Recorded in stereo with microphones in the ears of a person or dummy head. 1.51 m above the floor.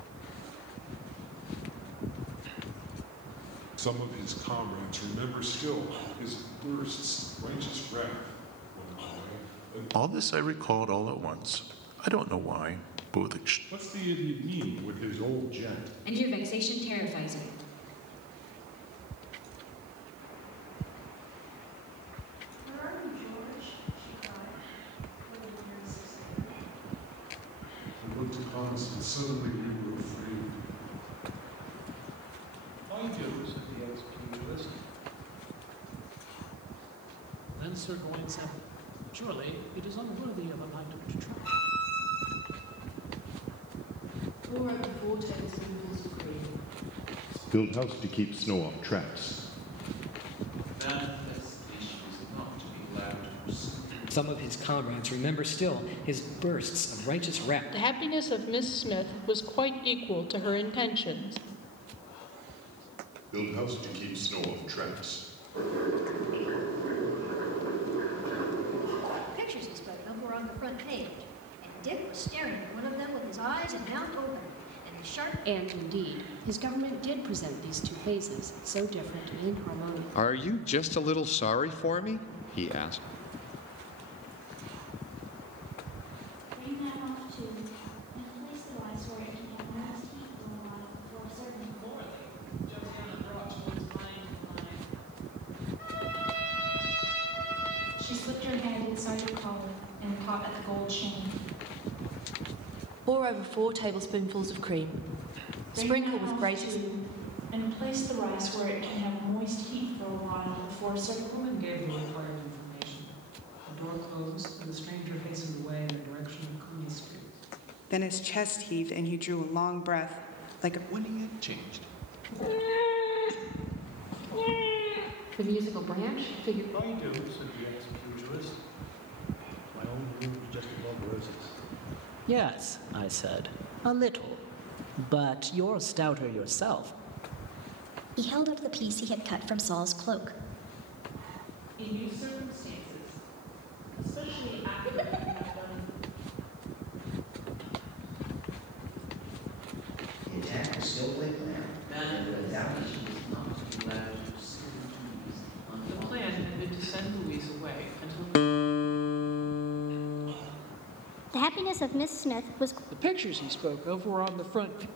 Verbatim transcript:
Some of his comrades remember still his bursts, righteous wrath. All this I recalled all at once. I don't know why, but with ex- What's the idiot mean with his old gent? And your vexation terrifies you. Where are you, George? She cried. I looked upon us and suddenly we were afraid. I do, said the ex-pugilist. Then Sir Gawain said, surely it is unworthy of a knight to try. Or at the vortex rules free. Build house to keep snow off tracks. Manifest issues not to be allowed to pursue. Some of his comrades remember still his bursts of righteous wrath. The happiness of Miss Smith was quite equal to her intentions. Build house to keep snow off tracks. Pictures he spoke of were on the front page, and Dick was staring at one of them with his eyes and mouth open, and his sharp... And indeed, his government did present these two phases, so different and inharmonious. Are you just a little sorry for me? He asked. Bring that off too, and place the lights where it can have last heat for a while before serving. She slipped her hand inside her collar and caught at the gold chain. Pour over four tablespoonfuls of cream. Sprinkle with grated... And place the rice where it can have moist heat for a while before serving. The woman gave the required information. The door closed, and the stranger hastened away in the direction of Cooney Street. Then his chest heaved, and he drew a long breath, like a... When he had changed. The musical branch figured... I do, said the ex-pugilist. My own room was just above Rose's. Yes, I said. A little. But you're stouter yourself. He held up the piece he had cut from Saul's cloak. In new circumstances, especially after what you have done. The attack was still planned. And without it, she was not to be allowed to pursue the The plan had been to send Louise away until... The happiness of Miss Smith was... The pictures he spoke of were on the front...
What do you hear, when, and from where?
3.8 s a man speaking: 50° right (ahead or behind), 0.9 m; by 9.8 s 30° right (ahead or behind), 5.5 m
9.9 s a man speaking: 50° right (ahead or behind), 0.6 m
13.7 s a man speaking: 45° right (ahead or behind), 1.5 m
16.1 s a woman speaking: 60° left (ahead or behind), 2.5 m
22.6 s a woman speaking: 85° right, 8.5 m
28.0 s a man speaking: 65° right (ahead or behind), 6.5 m
32.9 s a man speaking: 55° right (ahead or behind), 5.5 m
37.6 s a man speaking: 90° right, 2.0 m
41.5 s a violin: 70° right (ahead or behind), 4.5 m
44.5 s a woman speaking: 25° left (ahead or behind), 4 m
47.5 s a man speaking: 15° left (ahead or behind), 0.5 m
50.8 s a woman speaking: 30° right (ahead or behind), 5 m
54.1 s a man speaking: 35° left (ahead or behind), 1.0 m
57.7 s a woman speaking: 25° left (ahead or behind), 0.9 m
63.3 s a man speaking: 80° right, 4.5 m
65.5 s boiling: 55° right (ahead or behind), 8.5 m
69.3 s a woman speaking: 90° right, 2.5 m
75.5 s a woman speaking: 70° right (ahead or behind), 1.4 m
80.2 s a man speaking: 35° left (ahead or behind), 0.6 m
86.5 s a woman speaking: 35° right (ahead or behind), 5 m
91.8 s a woman speaking: 15° right (ahead or behind), 7.5 m
95.8 s a trumpet: 5° right (ahead or behind), 7.5 m
98.0 s a woman speaking: 65° right (ahead or behind), 7 m
103.1 s a woman speaking: 20° right (ahead or behind), 0.7 m
105.8 s a woman speaking: 90° right, 7 m
111.2 s a woman speaking: 85° right, 5.5 m
117.9 s a woman speaking: 50° left (ahead or behind), 0.8 m
120.9 s a man speaking: 80° right, 1.5 m
122.3 s a cat meowing: 30° left (ahead or behind), 0.9 m
125.4 s a woman speaking: 15° right (ahead or behind), 2 m
126.7 s a man speaking: 60° left (ahead or behind), 3 m
129.7 s a man speaking: 40° right (ahead or behind), 1.5 m
132.3 s a man speaking: 75° right (ahead or behind), 0.7 m
138.2 s a woman speaking: 70° right (ahead or behind), 1.0 m
141.8 s a woman speaking: 10° right (ahead or behind), 2.5 m
144.8 s a giggle: 30° right (ahead or behind), 1.4 m
150.3 s a man speaking: 10° left (ahead or behind), 7 m
151.9 s a woman speaking: centre (ahead or behind), 6 m
155.9 s a woman speaking: 10° right (ahead or behind), 3.5 m
158.3 s a guitar: 45° left (ahead or behind), 0.6 m
161.3 s a woman speaking: 15° left (ahead or behind), 0.6 m
162.9 s a woman speaking: 25° right (ahead or behind), 0.8 m